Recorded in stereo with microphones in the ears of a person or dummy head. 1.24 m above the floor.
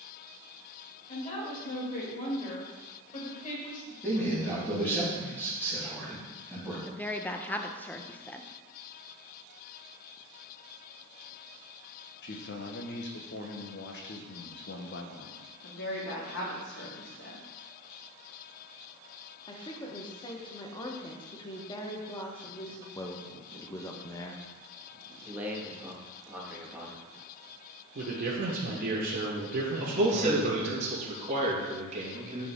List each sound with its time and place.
1.1 s a woman speaking: 45° left (ahead or behind), 2.5 m
4.0 s a man speaking: 15° right (ahead or behind), 1.9 m
6.9 s a woman speaking: 5° left (ahead or behind), 0.5 m
12.2 s a man speaking: 50° left (ahead or behind), 0.9 m
15.6 s a woman speaking: 70° left (ahead or behind), 2 m
19.5 s a woman speaking: 25° left (ahead or behind), 1.0 m
22.9 s a man speaking: 15° left (ahead or behind), 0.6 m
25.2 s a man speaking: 15° right (ahead or behind), 1.5 m
27.9 s a man speaking: 50° right (ahead or behind), 1.1 m
29.8 s a man speaking: 45° right (ahead or behind), 2 m